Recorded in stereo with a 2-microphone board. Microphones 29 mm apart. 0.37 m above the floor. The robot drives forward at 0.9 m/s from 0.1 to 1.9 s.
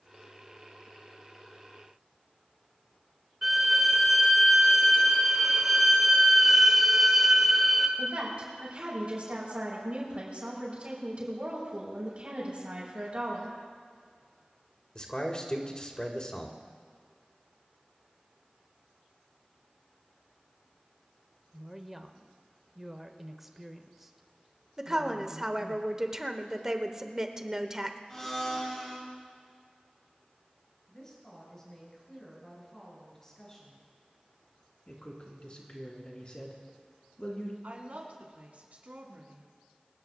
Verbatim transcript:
In fact, a cabbie just outside of New Place offered to take me to the whirlpool on the Canada side for a dollar. The squire stooped to spread the salt. You are young. You are inexperienced. The colonists, however, were determined that they would submit to no tax. This thought is made clearer by the following discussion. It quickly disappeared, and he said, "Will you..." I loved the place extraordinarily.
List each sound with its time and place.
3.4 s a violin: 5° right (ahead or behind), 2 m
8.0 s a woman speaking: 45° right (ahead or behind), 6.5 m
14.9 s a man speaking: 30° left (ahead or behind), 1.6 m
21.5 s a woman speaking: 10° right (ahead or behind), 1.1 m
24.8 s a woman speaking: 20° right (ahead or behind), 1.0 m
28.1 s a blender: 15° left (ahead or behind), 4 m
30.9 s a woman speaking: 20° left (ahead or behind), 6.5 m
34.9 s a man speaking: 35° left (ahead or behind), 3.5 m
37.6 s a woman speaking: 60° right (ahead or behind), 3 m